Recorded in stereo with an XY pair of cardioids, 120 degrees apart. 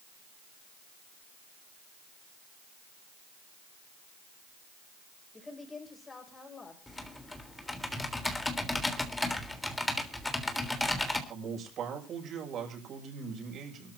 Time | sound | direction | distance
5.3 | a woman speaking | 20° left | 6 m
6.9 | typing on a keyboard | 10° left | 3.5 m
11.3 | a man speaking | 55° right | 7 m